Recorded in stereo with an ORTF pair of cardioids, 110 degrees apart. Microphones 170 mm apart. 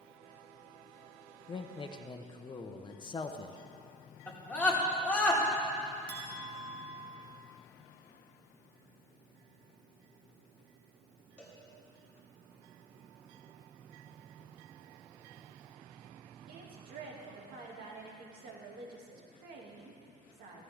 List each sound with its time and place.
1.5 s a man speaking: 30° left, 1.2 m
4.3 s a scream: 10° left, 4.5 m
6.1 s a clink: 65° right, 2.5 m
11.4 s a cowbell: 5° left, 4 m
16.5 s a woman speaking: 65° right, 3 m